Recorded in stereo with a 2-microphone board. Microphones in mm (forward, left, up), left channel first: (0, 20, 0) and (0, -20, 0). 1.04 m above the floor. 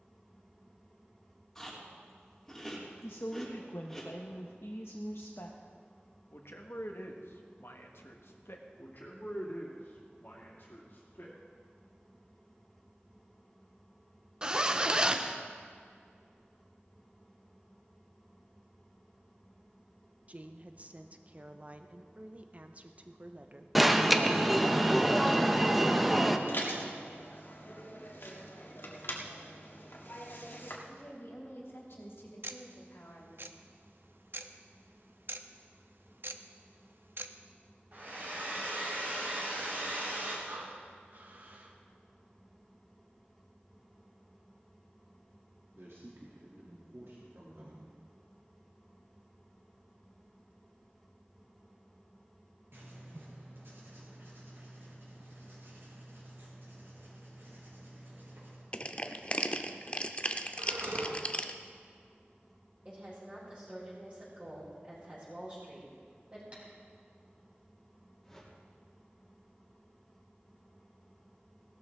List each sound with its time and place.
1.6 s chewing: 5° left (ahead or behind), 3 m
3.0 s a woman speaking: 75° left (ahead or behind), 0.9 m
6.3 s a man speaking: 75° left (ahead or behind), 1.3 m
8.8 s a man speaking: 55° left (ahead or behind), 2 m
14.4 s a zipper: 20° right (ahead or behind), 0.5 m
20.3 s a woman speaking: 35° right (ahead or behind), 0.8 m
23.8 s an alarm: 5° right (ahead or behind), 0.7 m
26.5 s dishes clattering: 60° left (ahead or behind), 1.6 m
30.9 s a woman speaking: 75° left (ahead or behind), 3 m
32.4 s ticking: 60° right (ahead or behind), 0.6 m
37.9 s a hair dryer: 55° right (ahead or behind), 4.5 m
40.5 s breathing: 45° right (ahead or behind), 1.4 m
45.8 s a man speaking: 75° right (ahead or behind), 2.5 m
52.7 s writing: 70° right (ahead or behind), 5 m
58.7 s crushing: 30° left (ahead or behind), 0.7 m
60.6 s breathing: 65° right (ahead or behind), 1.4 m
62.9 s a woman speaking: 30° right (ahead or behind), 4.5 m
66.5 s tapping: 35° right (ahead or behind), 4 m
68.2 s a whoosh: 5° left (ahead or behind), 2.5 m